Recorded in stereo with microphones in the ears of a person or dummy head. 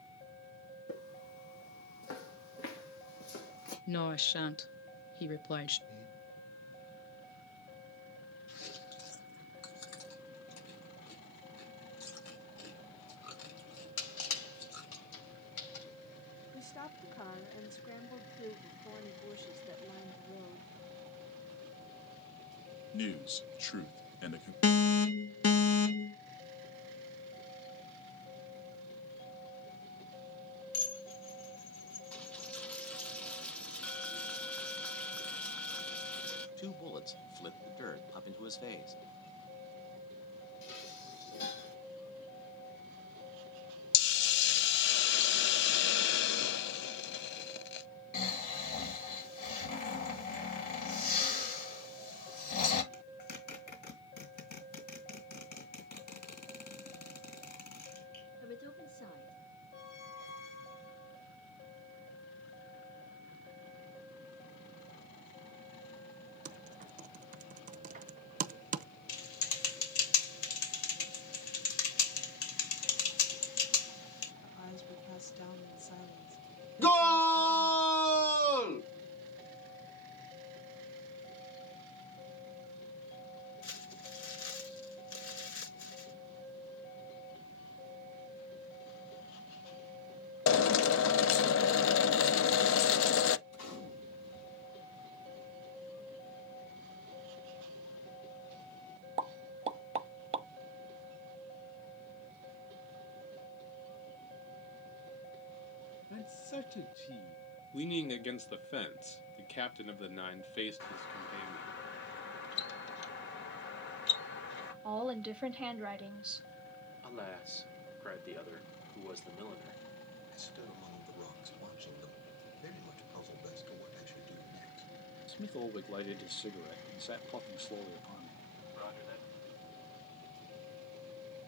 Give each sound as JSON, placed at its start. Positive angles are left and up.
{"t": 0.9, "sound": "footsteps", "side_deg": 65, "distance_m": 3.0}
{"t": 3.9, "sound": "a woman speaking", "side_deg": 45, "distance_m": 0.8}
{"t": 5.9, "sound": "breathing", "side_deg": 20, "distance_m": 2.5}
{"t": 8.5, "sound": "chewing", "side_deg": 85, "distance_m": 5.0}
{"t": 14.0, "sound": "crushing", "side_deg": 65, "distance_m": 5.0}
{"t": 16.5, "sound": "a woman speaking", "side_deg": 15, "distance_m": 1.1}
{"t": 22.9, "sound": "a man speaking", "side_deg": 60, "distance_m": 1.2}
{"t": 24.6, "sound": "an alarm", "side_deg": 65, "distance_m": 1.9}
{"t": 30.7, "sound": "dishes clattering", "side_deg": 75, "distance_m": 3.5}
{"t": 32.1, "sound": "a dropped coin", "side_deg": 10, "distance_m": 0.7}
{"t": 36.6, "sound": "a man speaking", "side_deg": 20, "distance_m": 0.7}
{"t": 40.6, "sound": "dishes clattering", "side_deg": 65, "distance_m": 4.5}
{"t": 43.9, "sound": "a hiss", "side_deg": 55, "distance_m": 0.6}
{"t": 48.1, "sound": "snoring", "side_deg": 50, "distance_m": 3.0}
{"t": 52.9, "sound": "a zipper", "side_deg": 45, "distance_m": 3.0}
{"t": 58.4, "sound": "a woman speaking", "side_deg": 25, "distance_m": 1.7}
{"t": 59.7, "sound": "a squeak", "side_deg": 50, "distance_m": 3.0}
{"t": 66.5, "sound": "typing on a keyboard", "side_deg": -35, "distance_m": 0.6}
{"t": 69.1, "sound": "typing on a keyboard", "side_deg": 70, "distance_m": 3.0}
{"t": 74.4, "sound": "a woman speaking", "side_deg": 80, "distance_m": 6.5}
{"t": 76.8, "sound": "a shout", "side_deg": 5, "distance_m": 1.9}
{"t": 83.6, "sound": "crumpling", "side_deg": 80, "distance_m": 7.0}
{"t": 90.5, "sound": "a drill", "side_deg": 65, "distance_m": 0.7}
{"t": 93.5, "sound": "a gunshot", "side_deg": 85, "distance_m": 6.5}
{"t": 99.2, "sound": "a pop", "side_deg": -30, "distance_m": 0.9}
{"t": 106.1, "sound": "a man speaking", "side_deg": 40, "distance_m": 0.8}
{"t": 107.7, "sound": "a man speaking", "side_deg": 30, "distance_m": 1.0}
{"t": 110.8, "sound": "a doorbell", "side_deg": 55, "distance_m": 1.9}
{"t": 114.8, "sound": "a woman speaking", "side_deg": 0, "distance_m": 1.9}
{"t": 117.0, "sound": "a man speaking", "side_deg": 15, "distance_m": 1.7}
{"t": 120.3, "sound": "a man speaking", "side_deg": 80, "distance_m": 6.5}
{"t": 125.3, "sound": "a man speaking", "side_deg": 20, "distance_m": 0.9}
{"t": 128.8, "sound": "a man speaking", "side_deg": 80, "distance_m": 5.0}